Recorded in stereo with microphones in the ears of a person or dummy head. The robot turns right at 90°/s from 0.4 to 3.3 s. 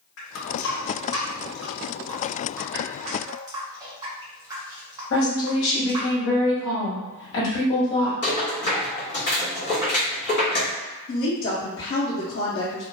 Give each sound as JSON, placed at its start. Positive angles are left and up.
{"t": 0.2, "sound": "a running tap", "side_deg": 60, "distance_m": 0.7}
{"t": 5.1, "sound": "a woman speaking", "side_deg": 65, "distance_m": 1.0}
{"t": 8.2, "sound": "a rattle", "side_deg": 60, "distance_m": 1.5}
{"t": 11.1, "sound": "a woman speaking", "side_deg": 60, "distance_m": 0.7}